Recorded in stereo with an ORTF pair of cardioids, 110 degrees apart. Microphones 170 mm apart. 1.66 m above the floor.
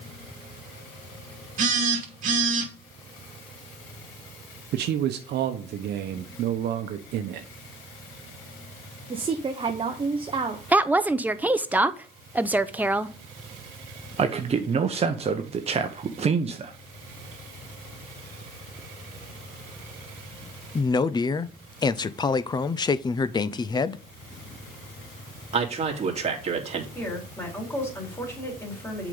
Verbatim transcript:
But she was all of the game, no longer in it. The secret had not oozed out. That wasn't your case, Doc, observed Carol. I could get no sense out of the chap who cleans them. No, dear, answered Polychrome, shaking her dainty head. I tried to attract your attention. Here, my uncle's unfortunate infirmity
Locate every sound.
1.6 s a phone buzzing: 45° right, 2.5 m
4.7 s a man speaking: 70° right, 1.0 m
9.1 s a woman speaking: 30° right, 1.2 m
10.7 s a woman speaking: 10° right, 0.7 m
14.2 s a man speaking: 35° right, 1.1 m
20.8 s a man speaking: 25° left, 0.6 m
25.5 s a man speaking: 35° right, 2.5 m
26.9 s a woman speaking: 15° left, 4.5 m